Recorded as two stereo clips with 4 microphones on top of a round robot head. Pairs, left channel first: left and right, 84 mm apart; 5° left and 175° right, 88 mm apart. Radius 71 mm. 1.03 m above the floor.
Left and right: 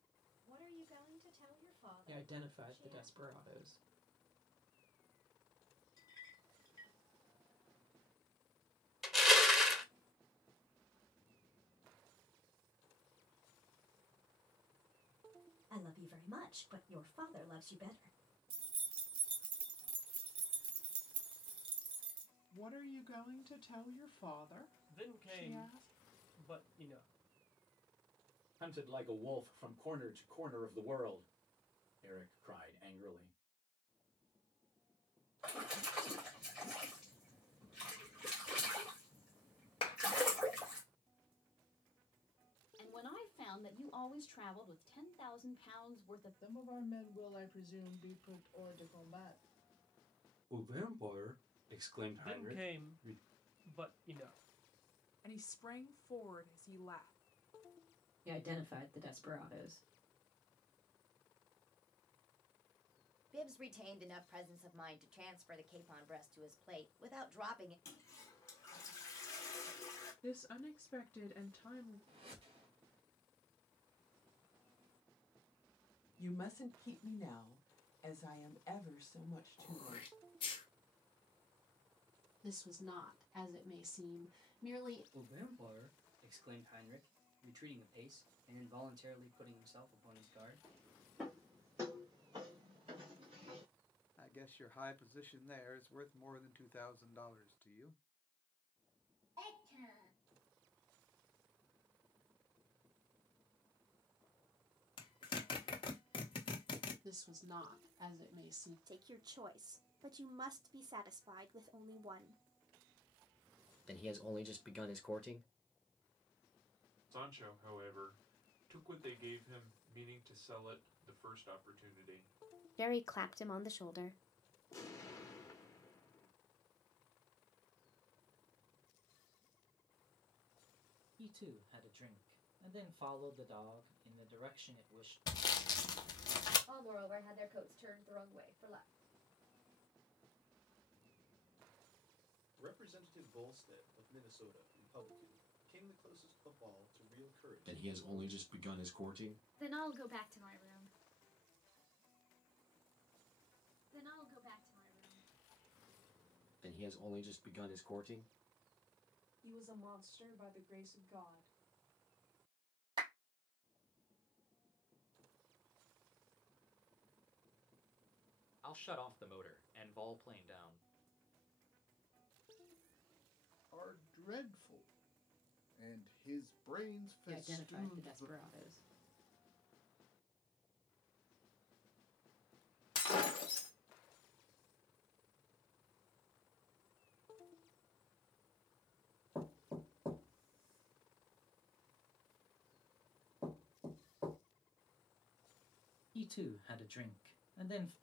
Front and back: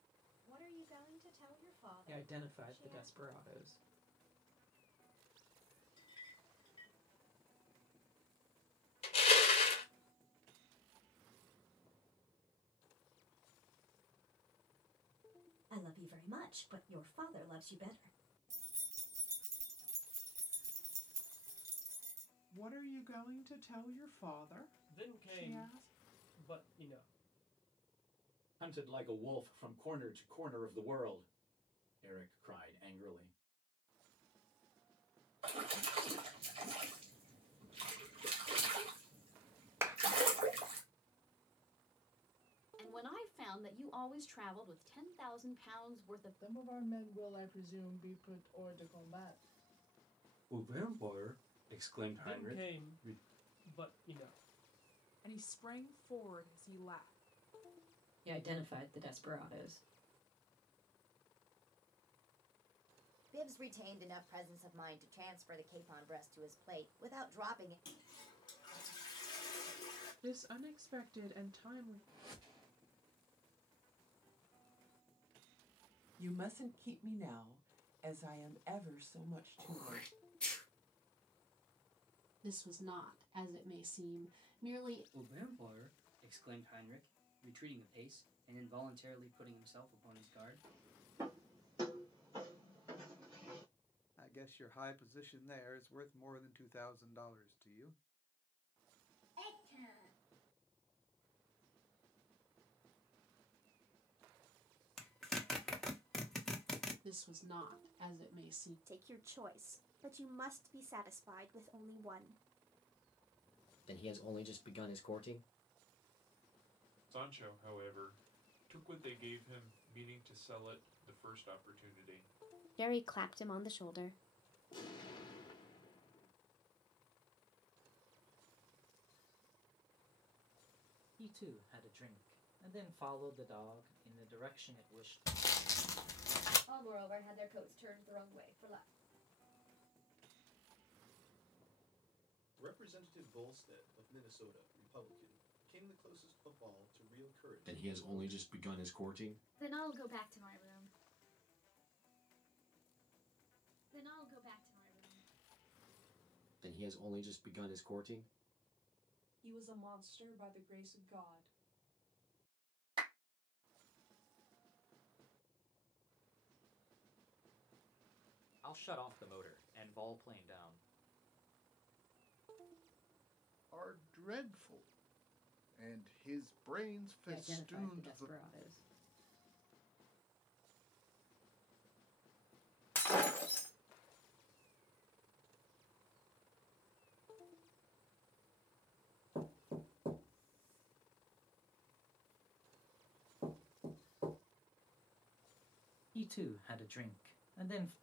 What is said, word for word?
What are you going to tell your father? He identified the desperados. I love you very much, but your father loves you better. What are you going to tell your father? Then came, but enough. Hunted like a wolf from corner to corner of the world, Eric cried angrily. And when I found that you always traveled with ten thousand pounds worth of... Some of our men will, I presume, be put hors de combat. A vampire? Exclaimed Heinrich. Then came, but enough. And he sprang forward as he laughed. He identified the desperados. Bibbs retained enough presence of mind to transfer the capon breast to his plate without dropping it. This unexpected and timely... You mustn't keep me now, as I am ever so much too late. This was not, as it may seem, merely... A vampire? Exclaimed Heinrich, retreating a pace and involuntarily putting himself upon his guard. I guess your high position there is worth more than two thousand dollars to you. This was not, as it may seem. Take your choice, but you must be satisfied with only one. Then he has only just begun his courting? Sancho, however, took what they gave him, meaning to sell it the first opportunity. Gary clapped him on the shoulder. He too had a drink, and then followed the dog in the direction it wished. All, moreover, had their coats turned the wrong way for luck. Representative Volstead of Minnesota, Republican, came the closest of all to real courage. And he has only just begun his courting? Then I'll go back to my room. Then I'll go back to my room. Then he has only just begun his courting? He was a monster by the grace of God. I'll shut off the motor and vol plane down. Are dreadful, and his brains festooned the desperados. He too had a drink, and then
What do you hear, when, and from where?
0.4 s a woman speaking: 110° right, 1.8 m
2.1 s a woman speaking: 110° right, 0.9 m
6.0 s a clink: 40° left, 1.0 m
9.0 s crushing: straight ahead, 0.6 m
15.7 s a woman speaking: 160° right, 1.4 m
18.5 s keys jangling: 110° right, 0.6 m
22.5 s a woman speaking: 70° left, 0.8 m
24.9 s a man speaking: 20° left, 0.9 m
28.6 s a man speaking: 145° right, 1.5 m
35.4 s a splash: 175° right, 1.2 m
39.8 s a clap: 125° left, 1.0 m
42.8 s a woman speaking: 95° left, 1.1 m
46.4 s a woman speaking: 60° left, 1.0 m
50.5 s a man speaking: 125° right, 0.9 m
52.2 s a man speaking: 15° right, 0.6 m
55.2 s a woman speaking: 45° left, 0.6 m
58.2 s a woman speaking: 160° right, 1.2 m
63.3 s a woman speaking: 165° right, 0.7 m
67.8 s a toilet flushing: 40° left, 0.8 m
70.2 s a woman speaking: 155° left, 0.7 m
72.1 s a whoosh: 110° right, 1.4 m
76.2 s a woman speaking: 130° left, 1.2 m
79.6 s throat clearing: 85° left, 0.7 m
82.4 s a woman speaking: 175° right, 1.4 m
85.1 s a man speaking: 140° right, 1.4 m
90.6 s footsteps: 140° left, 1.1 m; by 93.7 s 105° right, 1.8 m
94.2 s a man speaking: 45° left, 0.6 m
99.4 s a child speaking: 155° right, 2 m
105.0 s a zipper: 90° left, 1.0 m
107.0 s a woman speaking: 145° right, 0.7 m
108.9 s a woman speaking: 115° right, 0.6 m
113.9 s a man speaking: 5° left, 0.6 m
117.1 s a man speaking: 150° right, 1.7 m
122.8 s a woman speaking: 40° left, 0.5 m
124.7 s an explosion: 40° left, 0.8 m
131.2 s a man speaking: 105° right, 1.3 m
135.3 s sawing: 55° left, 0.5 m
136.7 s a woman speaking: 150° right, 1.3 m
142.6 s a man speaking: 140° right, 1.8 m
147.7 s a man speaking: 100° right, 1.2 m
149.6 s a woman speaking: 5° right, 0.8 m
153.9 s a woman speaking: 145° right, 1.6 m
156.6 s a man speaking: 160° left, 1.2 m
159.4 s a woman speaking: 155° right, 1.2 m
163.0 s a clap: 135° right, 1.8 m
168.6 s a man speaking: 30° left, 0.9 m
173.7 s a man speaking: 105° left, 0.8 m
177.3 s a woman speaking: 20° right, 0.7 m
182.9 s breaking glass: 75° left, 0.9 m
189.3 s knocking: 160° right, 1.7 m
196.2 s a man speaking: 80° left, 0.8 m